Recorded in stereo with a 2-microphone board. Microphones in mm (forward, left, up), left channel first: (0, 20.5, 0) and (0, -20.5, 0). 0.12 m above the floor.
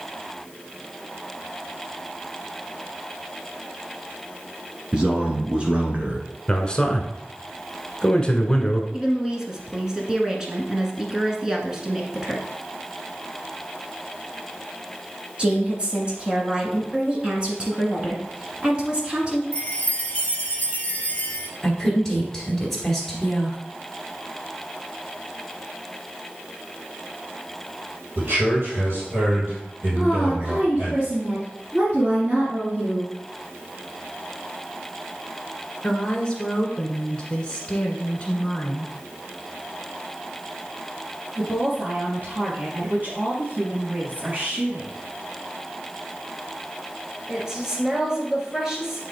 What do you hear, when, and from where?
4.9 s a man speaking: 20° right (ahead or behind), 1.2 m; by 6.3 s 35° right (ahead or behind), 1.3 m
6.5 s a man speaking: 20° left (ahead or behind), 1.1 m
8.9 s a woman speaking: 15° right (ahead or behind), 1.2 m
15.4 s a woman speaking: 25° right (ahead or behind), 1.8 m
19.5 s a chime: 40° left (ahead or behind), 1.6 m
21.6 s a woman speaking: 5° left (ahead or behind), 2.5 m
28.2 s a man speaking: 60° right (ahead or behind), 3 m
29.9 s a woman speaking: 30° right (ahead or behind), 2.5 m
35.8 s a woman speaking: 20° left (ahead or behind), 1.6 m
41.4 s a woman speaking: 40° right (ahead or behind), 3.5 m
47.3 s a woman speaking: 15° right (ahead or behind), 2.5 m